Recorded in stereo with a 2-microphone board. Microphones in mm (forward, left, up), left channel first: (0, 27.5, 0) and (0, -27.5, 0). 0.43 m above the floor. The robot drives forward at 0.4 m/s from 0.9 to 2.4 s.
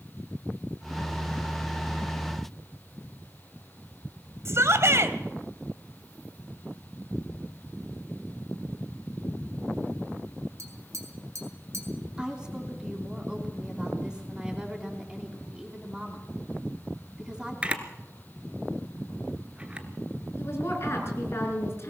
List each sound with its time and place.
4.5 s a shout: 55° right (ahead or behind), 2 m
10.6 s tapping: 70° right (ahead or behind), 4.5 m
12.2 s a woman speaking: 10° right (ahead or behind), 3.5 m
17.6 s a camera shutter: 20° right (ahead or behind), 1.5 m
20.4 s a woman speaking: 50° left (ahead or behind), 6.5 m